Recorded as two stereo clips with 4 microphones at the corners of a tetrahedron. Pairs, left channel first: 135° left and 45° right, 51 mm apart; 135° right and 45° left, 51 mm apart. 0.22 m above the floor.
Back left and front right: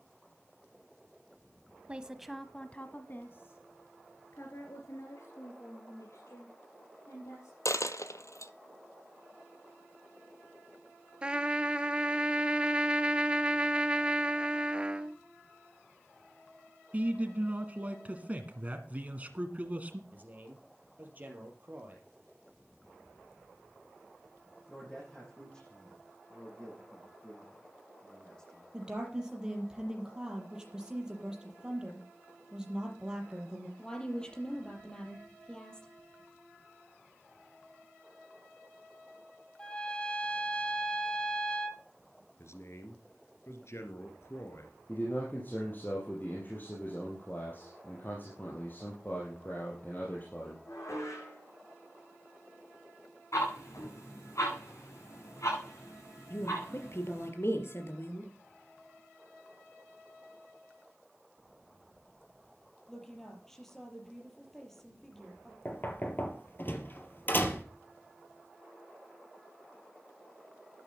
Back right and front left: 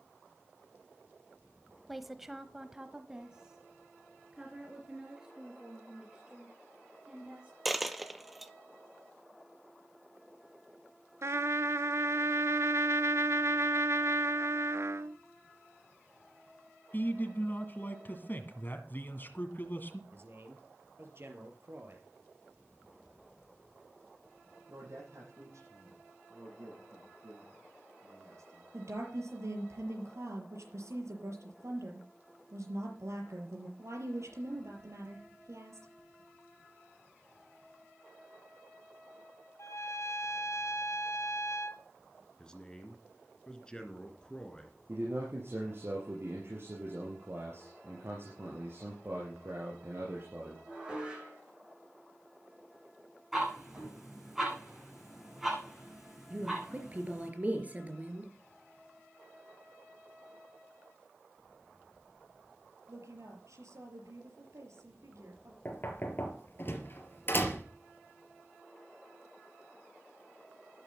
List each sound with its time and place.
1.9 s a woman speaking: 45° right, 1.1 m; by 7.5 s 120° left, 6 m
7.7 s a dropped coin: 135° left, 0.8 m
11.2 s a trumpet: 25° left, 0.6 m
16.9 s a man speaking: 100° right, 1.9 m
20.1 s a man speaking: 5° left, 4 m
24.7 s a man speaking: 60° left, 9.5 m
28.7 s a woman speaking: 30° left, 6 m
33.8 s a woman speaking: 60° left, 5 m
39.6 s a trumpet: 155° right, 1.4 m
42.4 s a man speaking: 150° left, 2.5 m
44.9 s a man speaking: 85° left, 4 m
50.7 s dishes clattering: 115° left, 8 m
53.3 s ticking: 130° left, 10 m
56.3 s a woman speaking: 105° left, 4.5 m
62.9 s a woman speaking: 50° left, 5 m
65.7 s knocking: straight behind, 3.5 m